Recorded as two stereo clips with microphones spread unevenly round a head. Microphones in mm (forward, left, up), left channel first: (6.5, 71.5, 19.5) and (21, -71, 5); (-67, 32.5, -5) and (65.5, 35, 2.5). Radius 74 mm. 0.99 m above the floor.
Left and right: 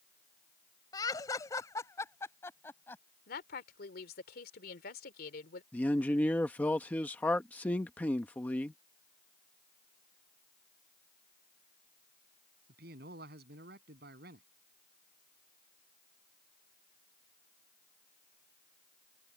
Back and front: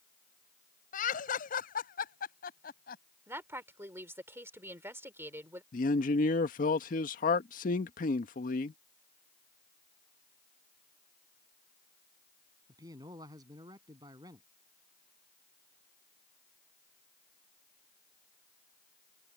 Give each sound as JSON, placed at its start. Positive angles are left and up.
{"t": 0.9, "sound": "laughter", "azimuth_deg": 165}
{"t": 3.3, "sound": "a woman speaking", "azimuth_deg": 75}
{"t": 5.7, "sound": "a man speaking", "azimuth_deg": 180}
{"t": 12.7, "sound": "a man speaking", "azimuth_deg": -65}